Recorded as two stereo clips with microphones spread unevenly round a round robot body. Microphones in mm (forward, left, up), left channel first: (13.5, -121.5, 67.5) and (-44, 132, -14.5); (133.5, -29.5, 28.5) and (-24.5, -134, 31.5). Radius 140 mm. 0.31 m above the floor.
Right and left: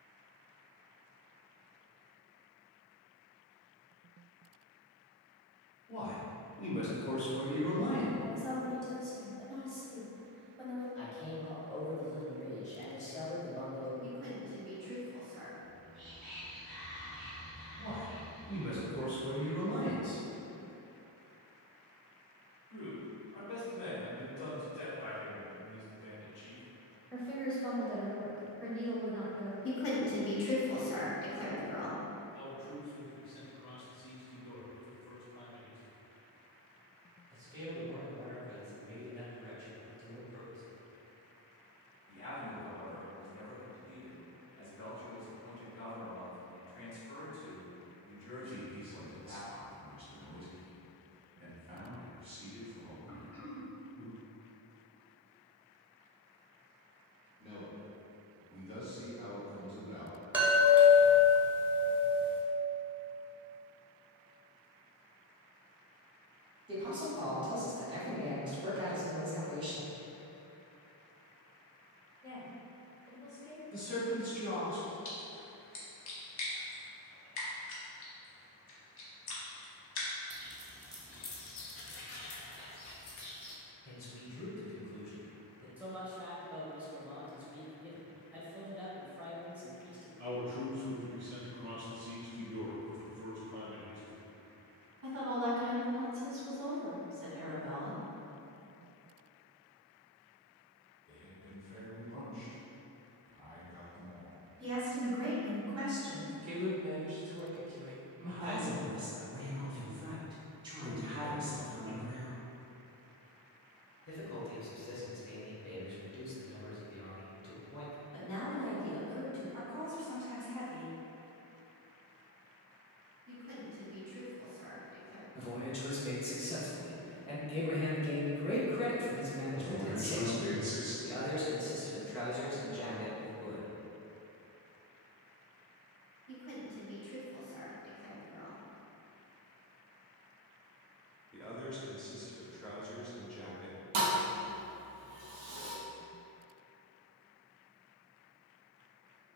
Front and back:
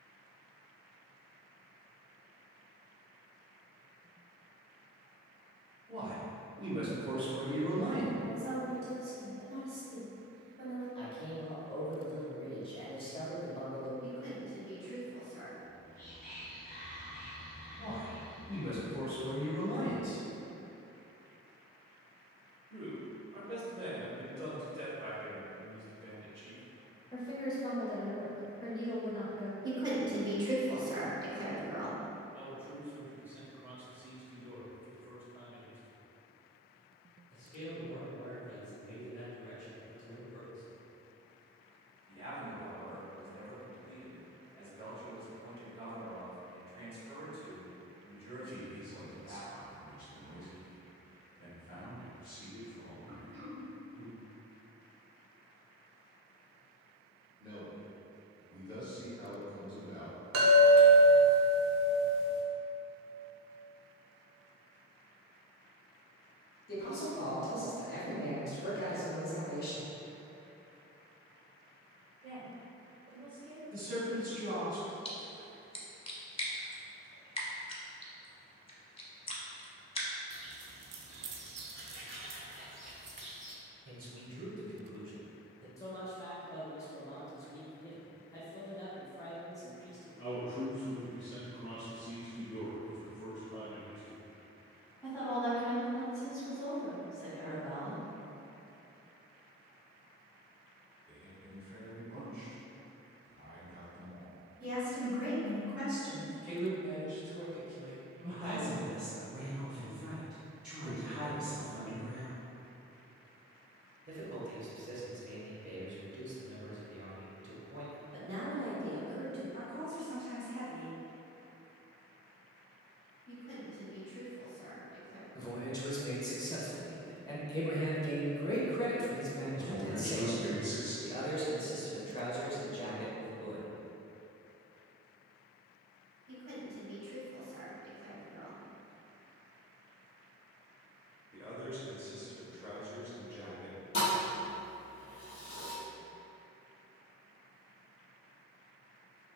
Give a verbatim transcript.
Why, we must of course forgive your lion. I was already toasting, but not asleep. When the little... I came up over the little ridge and discovered the bungalow. You couldn't, to be truthful, sir. Why, we must of course forgive your lions. Rude. Our best men have been done to death by him, mused the bandit chief. Her fingers fumbled at her work. Her needle would not go. You couldn't, to be truthful, sir, declared the girl. All troops will be sent across the seas to Europe for the first time. A scale of one waterways made in that direction to no purpose. The avenue, however, was never completed, as Belcher was appointed governor of and transferred to New Jersey. These were the spot in which the noisy then found and proceeded for home. No, we thus see how it comes about. The Apostle Paul tells us that every man must work out his own salvation. Yeah. The serpent's jaws. Hence we drew the conclusion that so much fact by which Vermont is being given had floated out in fragments and pieces. Our troops will be sent across the seas to Europe for the first time in history. I thought all that kind of nonsense was over, said Arabella. They have been fairly punched. I got them all. He asked him a great many questions. Caleb managed to articulate. My eyes on this ran off in front, trying to hide himself underground. Difficulty of subsistence being invaders reduced the numbers of the army to a point. But now an idea occurred to him. Our calls are sometimes heavy. You couldn't, to be truthful, sir. The voyage was made successfully, and Abraham gained great credit for his management and safety. The others consisted of trousers and jacket of wood. You couldn't, to be truthful, sir, declared the girl. The others consisted of trousers and jacket.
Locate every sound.
5.9 s a man speaking: 150° right, 0.9 m
8.2 s a woman speaking: straight behind, 1.1 m
10.9 s a man speaking: 5° right, 1.2 m
14.0 s a woman speaking: 65° left, 1.7 m
15.6 s whispering: 30° left, 1.7 m
17.8 s a man speaking: 30° right, 1.8 m
22.7 s a man speaking: 100° right, 1.3 m
27.1 s a woman speaking: 50° left, 0.9 m
29.6 s a woman speaking: 95° right, 1.1 m
32.3 s a man speaking: 70° right, 1.6 m
37.3 s a man speaking: 55° left, 1.7 m
42.1 s a man speaking: 95° right, 1.9 m
48.5 s a man speaking: 60° left, 1.7 m
53.1 s throat clearing: 170° right, 0.7 m
57.4 s a man speaking: 5° left, 1.4 m
60.3 s a chime: 170° right, 0.7 m
66.7 s a man speaking: 50° left, 1.4 m
72.2 s a woman speaking: 135° right, 1.4 m
73.7 s a woman speaking: 145° right, 1.3 m
75.0 s a splash: 30° right, 0.9 m
80.3 s footsteps: 160° left, 0.6 m; by 83.5 s 95° right, 1.7 m
83.8 s a man speaking: 120° right, 1.4 m
85.8 s a man speaking: 80° left, 0.9 m
90.2 s a man speaking: 120° left, 1.9 m
95.0 s a woman speaking: 110° left, 2.0 m
101.1 s a man speaking: 125° right, 1.5 m
104.6 s a woman speaking: 130° left, 1.8 m
106.4 s a woman speaking: 75° left, 1.6 m
108.3 s a woman speaking: 125° left, 1.0 m
114.1 s a man speaking: 115° right, 1.2 m
118.1 s a woman speaking: 100° right, 1.4 m
119.5 s a woman speaking: 30° left, 1.9 m
123.3 s a woman speaking: 85° left, 1.7 m
125.3 s a man speaking: 5° left, 0.9 m
129.6 s a man speaking: 90° left, 1.9 m
131.0 s a man speaking: 35° left, 1.0 m
136.3 s a woman speaking: 130° right, 1.3 m
141.3 s a man speaking: 150° left, 0.9 m
143.9 s a thud: 80° left, 1.4 m